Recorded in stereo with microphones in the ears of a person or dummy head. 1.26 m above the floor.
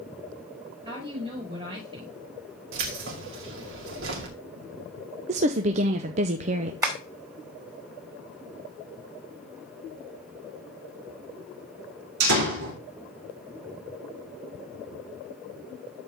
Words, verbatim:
How do you know what I think? This was the beginning of a busy period.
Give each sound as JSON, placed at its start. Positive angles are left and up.
{"t": 0.8, "sound": "a woman speaking", "side_deg": -30, "distance_m": 5.5}
{"t": 2.7, "sound": "keys jangling", "side_deg": -75, "distance_m": 2.5}
{"t": 5.3, "sound": "a woman speaking", "side_deg": -40, "distance_m": 0.6}
{"t": 6.8, "sound": "tapping", "side_deg": -20, "distance_m": 2.0}
{"t": 12.2, "sound": "a door slam", "side_deg": -70, "distance_m": 2.5}